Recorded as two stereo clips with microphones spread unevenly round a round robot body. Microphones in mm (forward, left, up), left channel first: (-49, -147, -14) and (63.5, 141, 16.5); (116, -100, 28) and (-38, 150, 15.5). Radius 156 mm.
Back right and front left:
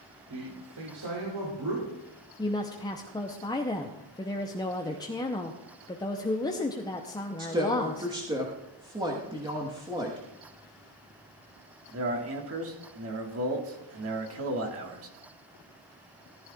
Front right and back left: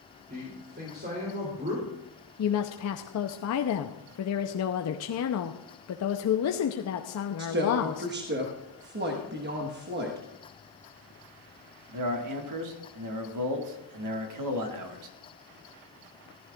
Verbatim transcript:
Be think sight of a brute. You must pass close by them, for there is no other channel. But those who listen to that song are step lost. Step after step, flight beyond flight. There are amperes, and there are volts, and there are kilowatt hours.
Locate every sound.
0.3 s a man speaking: 65° left, 3.5 m
2.4 s a woman speaking: 40° right, 0.7 m
7.4 s a woman speaking: 145° left, 1.2 m
11.9 s a man speaking: 120° left, 1.7 m